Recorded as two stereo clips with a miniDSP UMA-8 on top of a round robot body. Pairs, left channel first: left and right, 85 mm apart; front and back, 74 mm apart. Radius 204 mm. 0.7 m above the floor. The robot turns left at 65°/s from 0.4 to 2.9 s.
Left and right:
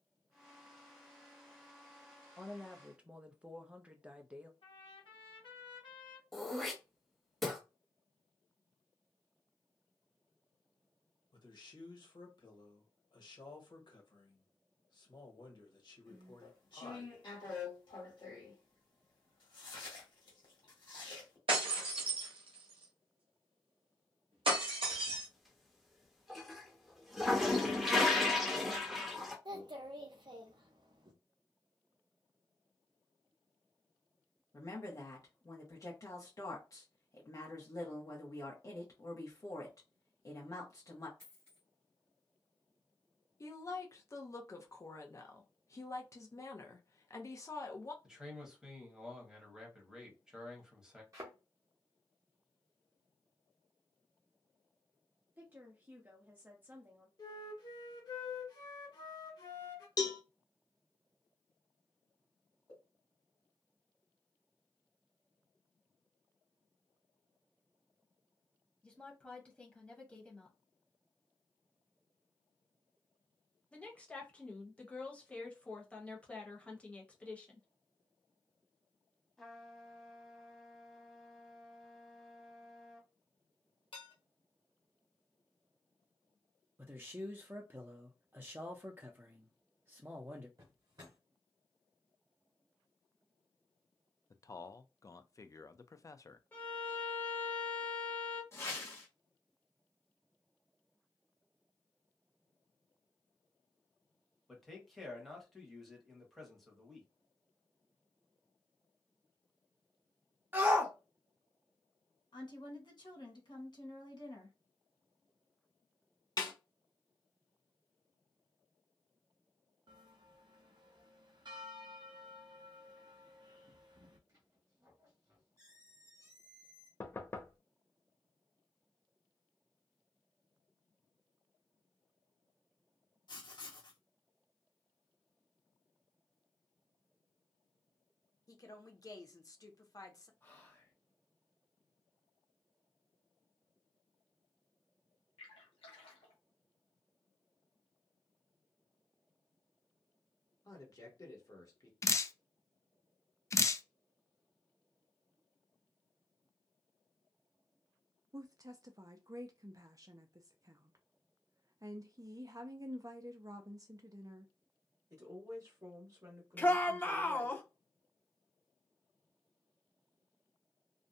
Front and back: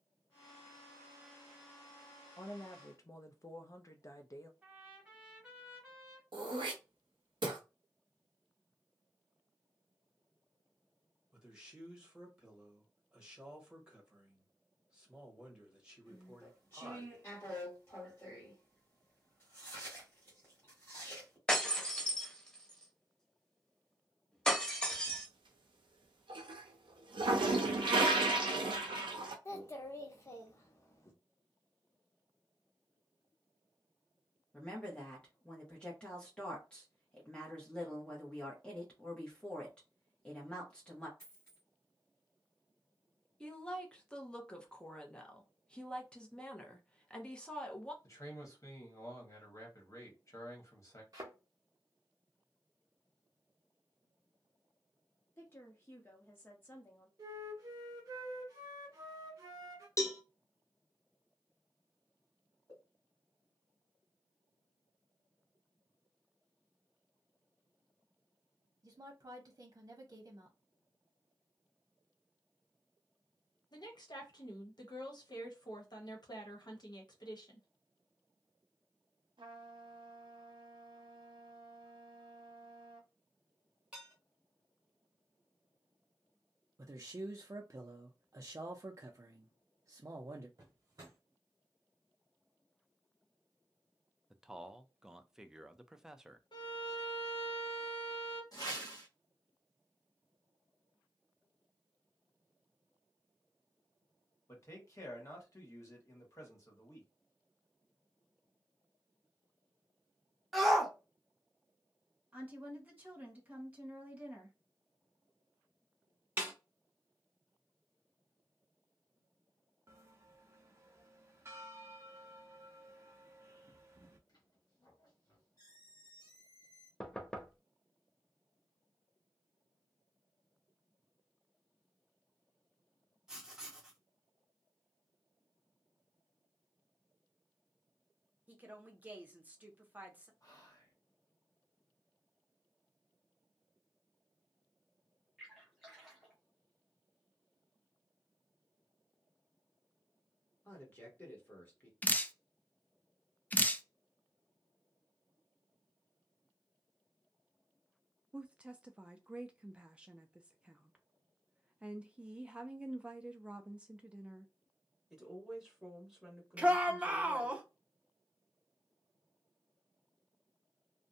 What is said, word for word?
On an average, more than four hundred died daily. With her shoes for a pillow, a shawl for covering, small wonder that she reported. Chewing Apple, part three. The dirty thing. Remember that when the projectile starts, it matters little whether we are in it or before it. It amounts to much. He liked the look of Coronel. He liked his manner, and he saw at once. The train was swinging along at a rapid rate, jarring from sector. Victor Hugo has said something on. It is my pride to think I never gave him up. The next afternoon, the girls fared forth on their platter hunting expedition. With her shoes for a pillow, a shawl for covering, small wonder. The tall, gaunt figure of the professor. But take care not to use it in the presence of the weak. Ah! Auntie wanted the children to come to an early dinner. He could only gaze in stupefied silence. I'd objected at first. Booth testified great compassion at this account, and he, having invited Robinson to dinner, it always forms when the come out.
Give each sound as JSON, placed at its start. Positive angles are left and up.
{"t": 2.4, "sound": "a woman speaking", "azimuth_deg": 15, "distance_m": 0.6}
{"t": 4.6, "sound": "a trumpet", "azimuth_deg": 100, "distance_m": 1.3}
{"t": 6.3, "sound": "throat clearing", "azimuth_deg": 180, "distance_m": 0.7}
{"t": 11.3, "sound": "a man speaking", "azimuth_deg": 100, "distance_m": 1.4}
{"t": 16.1, "sound": "chewing", "azimuth_deg": 60, "distance_m": 1.3}
{"t": 21.5, "sound": "breaking glass", "azimuth_deg": -80, "distance_m": 0.7}
{"t": 24.9, "sound": "a toilet flushing", "azimuth_deg": 180, "distance_m": 0.5}
{"t": 29.4, "sound": "a child speaking", "azimuth_deg": -55, "distance_m": 0.6}
{"t": 34.5, "sound": "a woman speaking", "azimuth_deg": 70, "distance_m": 1.1}
{"t": 41.2, "sound": "a dropped coin", "azimuth_deg": -45, "distance_m": 0.6}
{"t": 43.4, "sound": "a woman speaking", "azimuth_deg": 70, "distance_m": 0.8}
{"t": 48.0, "sound": "a man speaking", "azimuth_deg": -10, "distance_m": 1.4}
{"t": 51.1, "sound": "a thud", "azimuth_deg": -140, "distance_m": 0.6}
{"t": 55.4, "sound": "a woman speaking", "azimuth_deg": -35, "distance_m": 0.9}
{"t": 57.2, "sound": "a flute", "azimuth_deg": 130, "distance_m": 0.6}
{"t": 60.0, "sound": "a cowbell", "azimuth_deg": 50, "distance_m": 0.5}
{"t": 62.7, "sound": "a pop", "azimuth_deg": 60, "distance_m": 1.4}
{"t": 68.8, "sound": "a woman speaking", "azimuth_deg": 165, "distance_m": 1.0}
{"t": 73.7, "sound": "a woman speaking", "azimuth_deg": 15, "distance_m": 1.1}
{"t": 79.4, "sound": "a trumpet", "azimuth_deg": 175, "distance_m": 0.7}
{"t": 83.9, "sound": "dishes clattering", "azimuth_deg": 100, "distance_m": 1.2}
{"t": 86.8, "sound": "a man speaking", "azimuth_deg": -150, "distance_m": 0.6}
{"t": 90.6, "sound": "a drawer", "azimuth_deg": -135, "distance_m": 0.9}
{"t": 94.3, "sound": "a man speaking", "azimuth_deg": 100, "distance_m": 0.5}
{"t": 96.5, "sound": "a violin", "azimuth_deg": 20, "distance_m": 1.0}
{"t": 98.5, "sound": "a whoosh", "azimuth_deg": 35, "distance_m": 1.2}
{"t": 104.5, "sound": "a man speaking", "azimuth_deg": 0, "distance_m": 1.4}
{"t": 110.5, "sound": "a shout", "azimuth_deg": -90, "distance_m": 1.1}
{"t": 112.3, "sound": "a woman speaking", "azimuth_deg": 110, "distance_m": 1.6}
{"t": 116.4, "sound": "a snare drum", "azimuth_deg": 120, "distance_m": 1.4}
{"t": 119.9, "sound": "a bell", "azimuth_deg": -125, "distance_m": 0.5}
{"t": 124.3, "sound": "a squeak", "azimuth_deg": -35, "distance_m": 1.0}
{"t": 127.0, "sound": "knocking", "azimuth_deg": 70, "distance_m": 0.7}
{"t": 133.3, "sound": "writing", "azimuth_deg": 100, "distance_m": 1.0}
{"t": 138.5, "sound": "a woman speaking", "azimuth_deg": 120, "distance_m": 0.9}
{"t": 140.4, "sound": "whispering", "azimuth_deg": 35, "distance_m": 1.3}
{"t": 145.4, "sound": "a splash", "azimuth_deg": 95, "distance_m": 0.6}
{"t": 150.7, "sound": "a man speaking", "azimuth_deg": 55, "distance_m": 1.4}
{"t": 152.0, "sound": "dripping", "azimuth_deg": 55, "distance_m": 0.5}
{"t": 158.3, "sound": "a woman speaking", "azimuth_deg": -110, "distance_m": 0.5}
{"t": 165.1, "sound": "a woman speaking", "azimuth_deg": -100, "distance_m": 1.1}
{"t": 166.6, "sound": "a shout", "azimuth_deg": 130, "distance_m": 1.0}